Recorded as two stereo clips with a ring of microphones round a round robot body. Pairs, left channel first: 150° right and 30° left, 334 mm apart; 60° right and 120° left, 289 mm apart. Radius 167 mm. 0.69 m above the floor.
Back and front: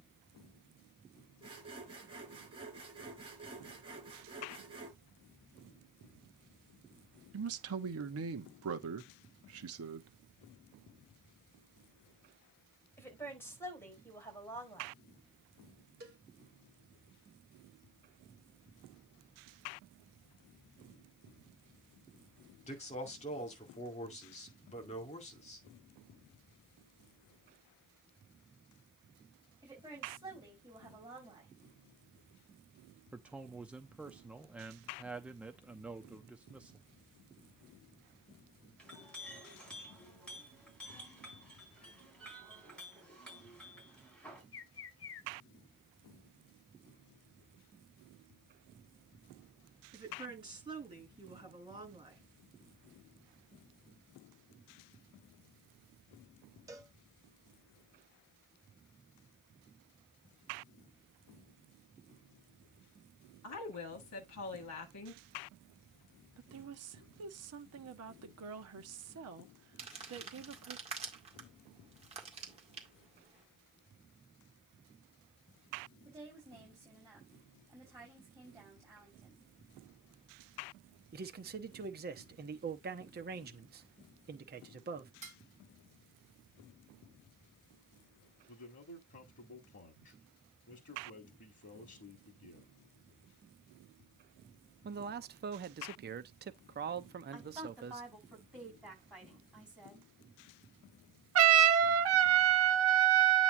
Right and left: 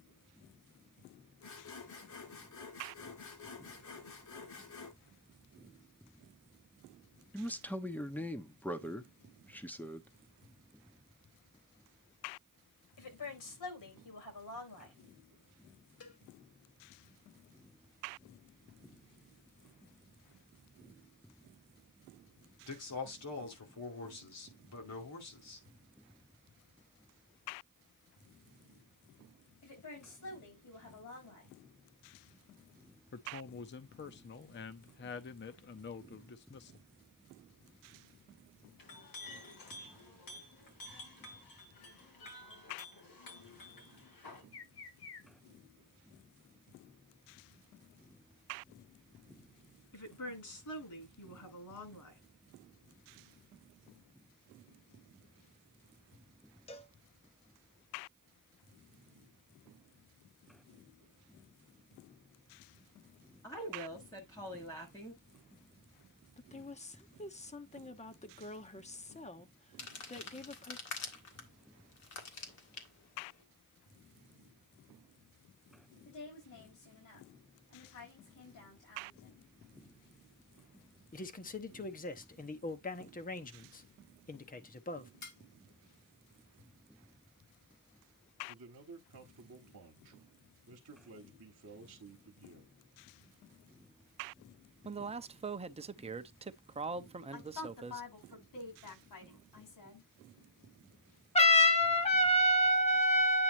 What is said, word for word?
"You must tell me your name, brother," she said. "If it burns slowly, you will have a long life." Dick saw stalls for four horses, but no horses. "If it burns slowly, you will have a long life." Her tone was impersonal and had in it a note of dismissal. "If it burns slowly, you will have a long life." "Will," said Polly, laughing. But there was simply something about the girl herself that gave a person... The day was named soon enough, and the tidings came down to Allington. "It is considered to exist in the organic derangements indicated above." With another comfortable plunge, Mister Flegsby fell asleep again. When the last foe had disappeared, Tip crawled from under I the sofas. "I thought the Bible forbade backbiting," I said.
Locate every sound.
1.4 s sawing: 45° right, 3.5 m
7.3 s a man speaking: 20° left, 1.1 m
13.0 s a woman speaking: 65° right, 3.5 m
16.0 s a cowbell: 30° right, 2 m
22.7 s a man speaking: 85° right, 2 m
29.6 s a woman speaking: 50° right, 4 m
33.1 s a man speaking: 55° right, 0.6 m
38.8 s a clink: 65° right, 3.5 m
44.5 s a bird: 105° right, 0.8 m
49.9 s a woman speaking: 45° right, 7 m
56.7 s a cowbell: 35° right, 0.9 m
63.4 s a woman speaking: 135° right, 1.4 m
66.4 s a woman speaking: straight ahead, 1.1 m
69.8 s crumpling: 40° right, 1.9 m
76.0 s a woman speaking: 50° right, 4 m
81.1 s a man speaking: 15° right, 1.0 m
85.2 s dishes clattering: 40° right, 2.5 m
88.5 s a man speaking: 155° left, 1.2 m
94.8 s a man speaking: 65° left, 0.7 m
97.3 s a woman speaking: 55° right, 5.5 m
101.3 s a trumpet: straight ahead, 1.2 m